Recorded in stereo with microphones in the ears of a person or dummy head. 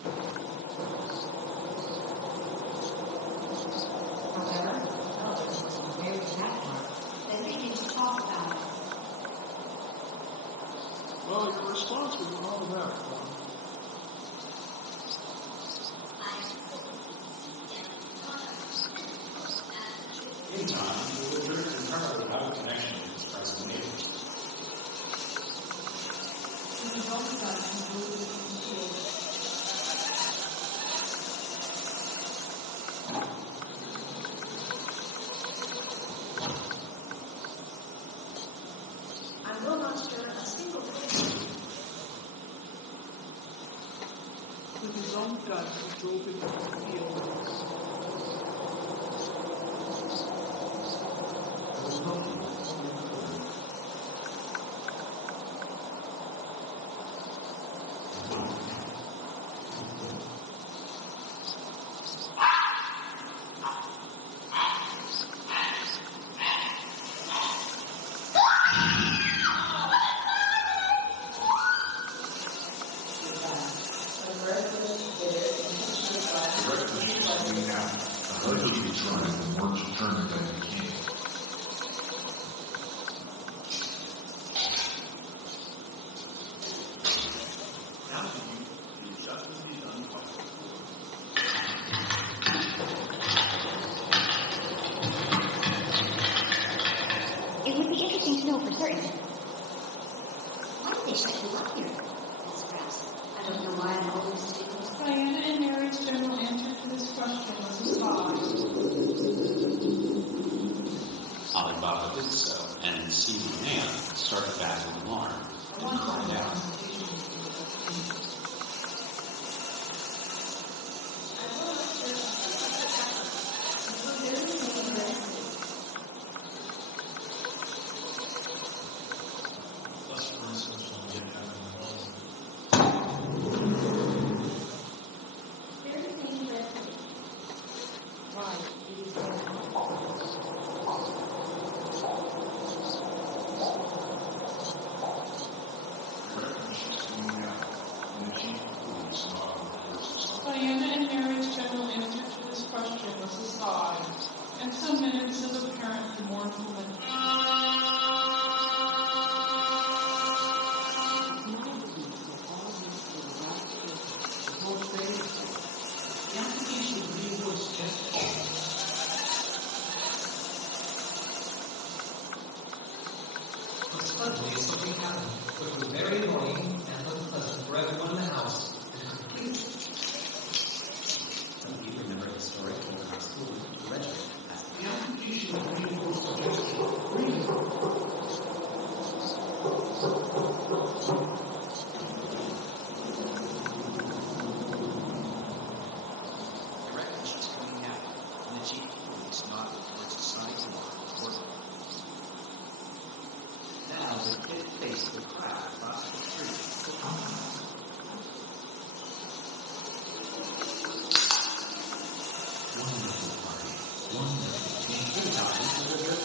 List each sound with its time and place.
4.3 s a woman speaking: 60° right (ahead or behind), 1.4 m
7.3 s a woman speaking: 80° left, 1.9 m
11.2 s a woman speaking: 40° left (ahead or behind), 0.7 m
16.2 s a woman speaking: centre (ahead or behind), 2.5 m
20.5 s a man speaking: 25° right (ahead or behind), 2 m
26.8 s a woman speaking: 20° left (ahead or behind), 1.9 m
33.1 s a sliding door: 5° right (ahead or behind), 2.0 m
39.4 s a woman speaking: 65° left (ahead or behind), 1.5 m
41.1 s a camera shutter: 75° left (ahead or behind), 1.6 m
44.8 s a woman speaking: 60° left (ahead or behind), 0.7 m
51.8 s a man speaking: 20° left (ahead or behind), 1.8 m
58.1 s a drawer: 50° left (ahead or behind), 1.7 m
62.4 s a bird: 65° left (ahead or behind), 1.0 m
68.3 s a scream: 65° left (ahead or behind), 0.9 m
73.2 s a woman speaking: 35° right (ahead or behind), 1.6 m
76.5 s a man speaking: 15° right (ahead or behind), 1.7 m
78.3 s a man speaking: 25° right (ahead or behind), 0.8 m
83.6 s a dropped coin: 50° right (ahead or behind), 1.2 m
88.1 s a man speaking: 20° right (ahead or behind), 1.6 m
91.4 s typing on a keyboard: 10° right (ahead or behind), 1.3 m
97.7 s a woman speaking: 10° left (ahead or behind), 0.6 m
100.8 s a woman speaking: 60° right (ahead or behind), 1.0 m
103.3 s a woman speaking: centre (ahead or behind), 2.5 m
105.0 s a woman speaking: 45° left (ahead or behind), 2 m
107.8 s a squeak: 15° left (ahead or behind), 1.5 m
111.5 s a man speaking: 35° right (ahead or behind), 0.8 m
115.7 s a woman speaking: 5° right (ahead or behind), 2.5 m
121.4 s a woman speaking: 60° left (ahead or behind), 1.7 m
124.2 s a woman speaking: 70° left (ahead or behind), 1.8 m
130.1 s a man speaking: 30° left (ahead or behind), 2.5 m
132.7 s a sliding door: 75° left (ahead or behind), 1.0 m
135.8 s a woman speaking: 50° right (ahead or behind), 1.0 m
138.3 s a woman speaking: 20° right (ahead or behind), 0.6 m
139.7 s a pop: 20° left (ahead or behind), 3 m
146.2 s a man speaking: 20° left (ahead or behind), 3 m
150.4 s a woman speaking: 5° right (ahead or behind), 1.9 m
157.0 s a violin: 20° left (ahead or behind), 2 m
161.3 s a woman speaking: 45° right (ahead or behind), 0.5 m
164.5 s a man speaking: 75° right (ahead or behind), 0.8 m
166.3 s a man speaking: centre (ahead or behind), 2.5 m
168.1 s a clunk: 35° right (ahead or behind), 1.3 m
173.9 s a man speaking: 80° left, 2 m
179.5 s keys jangling: 40° left (ahead or behind), 0.7 m
181.6 s a man speaking: 80° left, 1.3 m
184.7 s a man speaking: 20° left (ahead or behind), 2.5 m
186.4 s knocking: 45° right (ahead or behind), 1.6 m
191.9 s a sliding door: 60° left (ahead or behind), 1.9 m
196.8 s a man speaking: 70° right (ahead or behind), 0.7 m
203.8 s a man speaking: 50° right (ahead or behind), 0.8 m
207.0 s a running tap: 60° left (ahead or behind), 0.9 m
211.1 s a pop: centre (ahead or behind), 1.1 m
212.7 s a man speaking: 55° right (ahead or behind), 0.5 m
215.1 s a man speaking: 50° right (ahead or behind), 0.6 m